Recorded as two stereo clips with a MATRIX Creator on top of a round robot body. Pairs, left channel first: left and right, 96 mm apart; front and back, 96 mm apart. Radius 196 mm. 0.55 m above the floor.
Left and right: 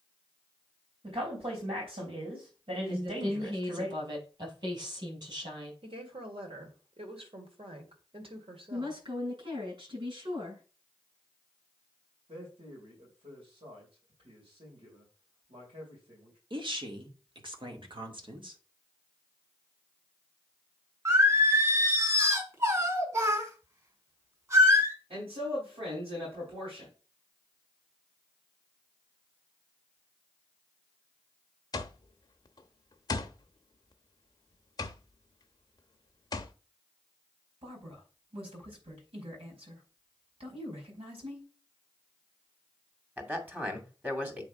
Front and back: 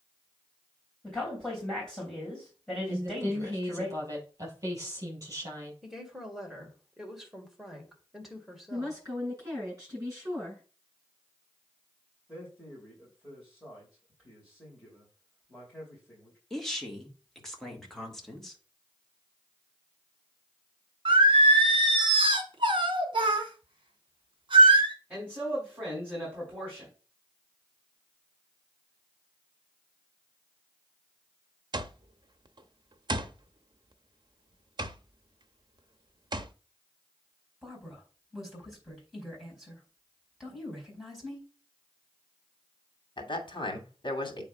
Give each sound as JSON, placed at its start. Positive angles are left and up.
{"t": 1.0, "sound": "a man speaking", "azimuth_deg": -85, "distance_m": 4.0}
{"t": 2.9, "sound": "a woman speaking", "azimuth_deg": -130, "distance_m": 6.0}
{"t": 5.8, "sound": "a woman speaking", "azimuth_deg": -90, "distance_m": 2.5}
{"t": 8.7, "sound": "a woman speaking", "azimuth_deg": -125, "distance_m": 6.5}
{"t": 12.3, "sound": "a man speaking", "azimuth_deg": -95, "distance_m": 3.5}
{"t": 16.5, "sound": "a woman speaking", "azimuth_deg": -85, "distance_m": 2.0}
{"t": 21.1, "sound": "singing", "azimuth_deg": -150, "distance_m": 1.6}
{"t": 25.1, "sound": "a man speaking", "azimuth_deg": -105, "distance_m": 4.5}
{"t": 31.7, "sound": "an alarm clock", "azimuth_deg": 140, "distance_m": 0.6}
{"t": 37.6, "sound": "a woman speaking", "azimuth_deg": -95, "distance_m": 4.5}
{"t": 43.2, "sound": "a man speaking", "azimuth_deg": -20, "distance_m": 2.5}